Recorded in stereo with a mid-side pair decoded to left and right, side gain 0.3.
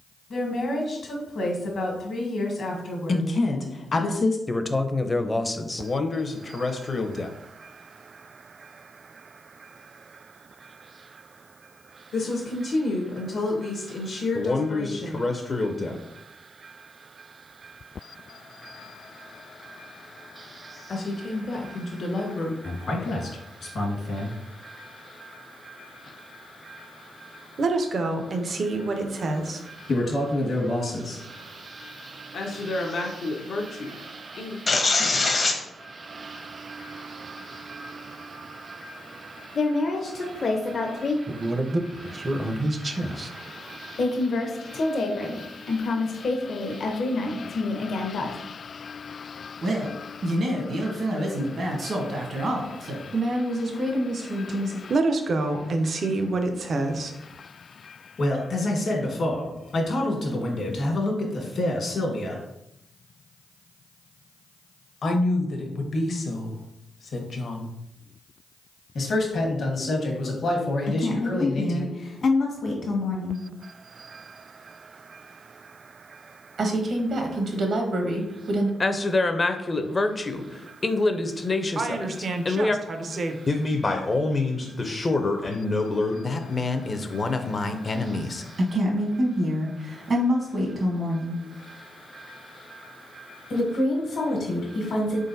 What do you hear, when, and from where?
0.3 s a woman speaking: 65° left, 1.4 m
3.1 s a woman speaking: 50° left, 1.1 m
4.5 s a man speaking: 15° left, 0.6 m
5.8 s a man speaking: 45° left, 0.7 m
12.1 s a woman speaking: 70° left, 0.9 m
14.3 s a man speaking: 45° left, 0.6 m
20.9 s a woman speaking: 60° left, 1.5 m
22.6 s a man speaking: 65° left, 1.5 m
27.6 s a woman speaking: 65° right, 0.6 m
29.9 s a man speaking: 65° left, 1.6 m
32.3 s a woman speaking: 70° left, 0.6 m
34.7 s tearing paper: 50° left, 0.8 m
39.5 s a woman speaking: 50° left, 0.7 m
41.3 s a man speaking: 40° right, 0.7 m
44.0 s a woman speaking: 70° left, 1.0 m
49.6 s a man speaking: 60° right, 1.0 m
53.1 s a woman speaking: 65° right, 1.1 m
54.9 s a woman speaking: 65° right, 0.5 m
58.2 s a man speaking: 60° left, 1.4 m
65.0 s a woman speaking: 65° left, 1.0 m
69.0 s a man speaking: 65° left, 1.2 m
70.9 s a woman speaking: 65° left, 1.5 m
76.6 s a woman speaking: 70° right, 1.0 m
78.8 s a woman speaking: 35° left, 0.6 m
81.8 s a woman speaking: 60° right, 0.6 m
83.5 s a man speaking: 35° left, 0.6 m
86.2 s a man speaking: 45° left, 0.6 m
88.6 s a woman speaking: 65° right, 1.2 m
93.5 s a woman speaking: 70° left, 1.3 m